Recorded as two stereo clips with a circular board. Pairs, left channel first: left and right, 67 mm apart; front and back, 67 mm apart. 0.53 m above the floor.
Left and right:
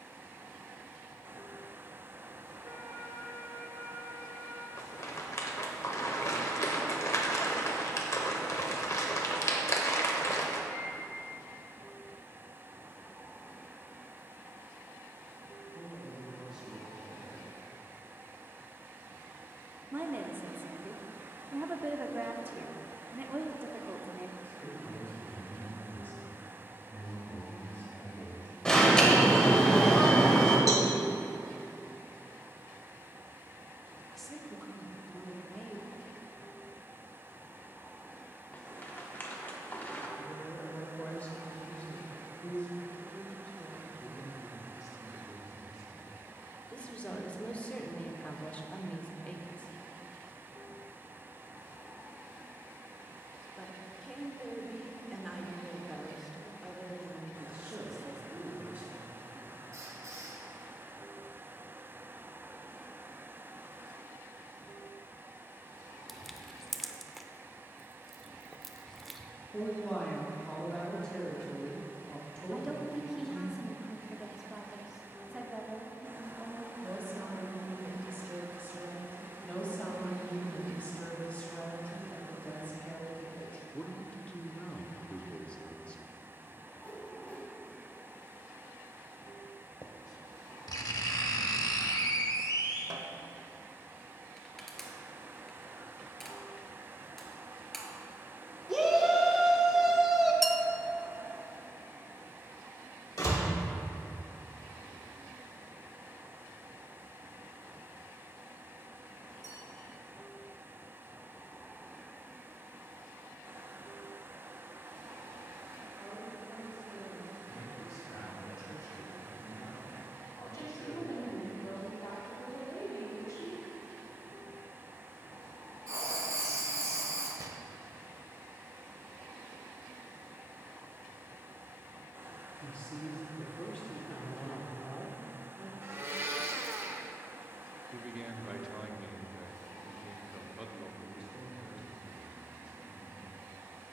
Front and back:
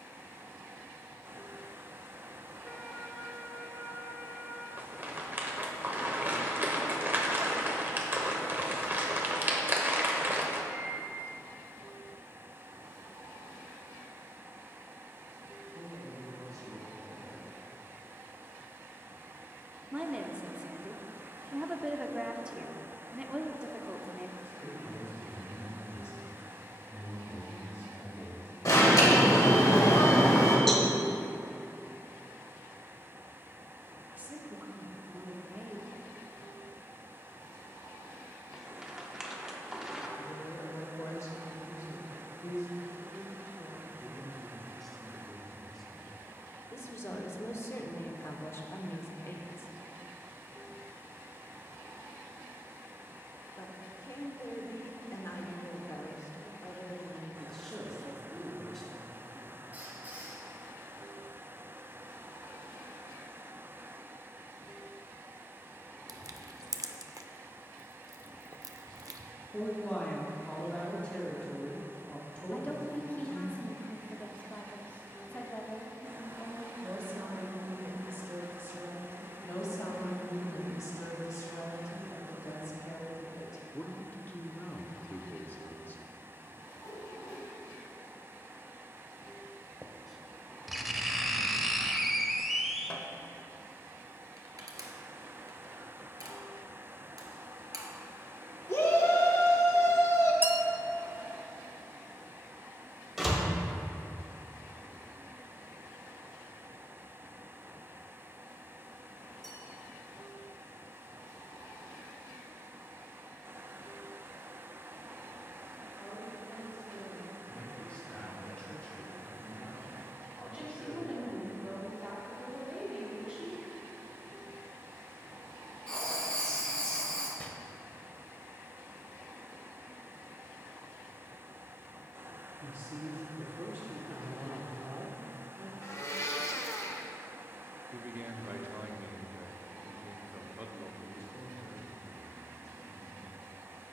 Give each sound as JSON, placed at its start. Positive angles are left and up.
{"t": 2.6, "sound": "a flute", "azimuth_deg": -85, "distance_m": 1.8}
{"t": 4.8, "sound": "a rattle", "azimuth_deg": 125, "distance_m": 1.2}
{"t": 10.7, "sound": "a microwave", "azimuth_deg": 125, "distance_m": 1.2}
{"t": 15.8, "sound": "a man speaking", "azimuth_deg": -165, "distance_m": 3.0}
{"t": 19.9, "sound": "a woman speaking", "azimuth_deg": -120, "distance_m": 0.8}
{"t": 24.4, "sound": "a man speaking", "azimuth_deg": 35, "distance_m": 3.0}
{"t": 28.6, "sound": "an alarm", "azimuth_deg": 15, "distance_m": 1.9}
{"t": 30.7, "sound": "a cowbell", "azimuth_deg": -85, "distance_m": 1.5}
{"t": 34.1, "sound": "a woman speaking", "azimuth_deg": 170, "distance_m": 1.2}
{"t": 38.5, "sound": "a rattle", "azimuth_deg": 105, "distance_m": 1.2}
{"t": 40.2, "sound": "a woman speaking", "azimuth_deg": 30, "distance_m": 1.7}
{"t": 43.9, "sound": "a man speaking", "azimuth_deg": 85, "distance_m": 1.7}
{"t": 46.7, "sound": "a woman speaking", "azimuth_deg": 30, "distance_m": 1.0}
{"t": 53.6, "sound": "a woman speaking", "azimuth_deg": -5, "distance_m": 1.1}
{"t": 57.4, "sound": "a man speaking", "azimuth_deg": -80, "distance_m": 1.4}
{"t": 59.7, "sound": "a squeak", "azimuth_deg": -120, "distance_m": 3.0}
{"t": 66.1, "sound": "crushing", "azimuth_deg": 180, "distance_m": 0.6}
{"t": 69.5, "sound": "a woman speaking", "azimuth_deg": 35, "distance_m": 1.3}
{"t": 72.5, "sound": "a woman speaking", "azimuth_deg": -20, "distance_m": 1.2}
{"t": 76.8, "sound": "a woman speaking", "azimuth_deg": -140, "distance_m": 2.5}
{"t": 79.4, "sound": "a woman speaking", "azimuth_deg": 25, "distance_m": 2.5}
{"t": 83.7, "sound": "a man speaking", "azimuth_deg": 35, "distance_m": 0.9}
{"t": 86.8, "sound": "a whoosh", "azimuth_deg": 25, "distance_m": 1.3}
{"t": 89.8, "sound": "writing", "azimuth_deg": 90, "distance_m": 0.8}
{"t": 92.9, "sound": "a snare drum", "azimuth_deg": -70, "distance_m": 0.8}
{"t": 94.4, "sound": "crushing", "azimuth_deg": 175, "distance_m": 1.6}
{"t": 98.7, "sound": "a shout", "azimuth_deg": -10, "distance_m": 1.4}
{"t": 100.4, "sound": "a bell", "azimuth_deg": 175, "distance_m": 0.6}
{"t": 103.2, "sound": "a door slam", "azimuth_deg": 95, "distance_m": 2.5}
{"t": 109.4, "sound": "a bell", "azimuth_deg": 85, "distance_m": 3.0}
{"t": 116.0, "sound": "a woman speaking", "azimuth_deg": -35, "distance_m": 2.0}
{"t": 117.5, "sound": "a man speaking", "azimuth_deg": 65, "distance_m": 3.0}
{"t": 120.4, "sound": "a woman speaking", "azimuth_deg": 110, "distance_m": 3.5}
{"t": 125.9, "sound": "writing", "azimuth_deg": -75, "distance_m": 2.5}
{"t": 127.4, "sound": "a gunshot", "azimuth_deg": -65, "distance_m": 0.5}
{"t": 132.6, "sound": "a man speaking", "azimuth_deg": 145, "distance_m": 1.1}
{"t": 135.8, "sound": "a blender", "azimuth_deg": -40, "distance_m": 0.7}
{"t": 137.9, "sound": "a man speaking", "azimuth_deg": -160, "distance_m": 0.7}
{"t": 141.0, "sound": "a man speaking", "azimuth_deg": -25, "distance_m": 1.8}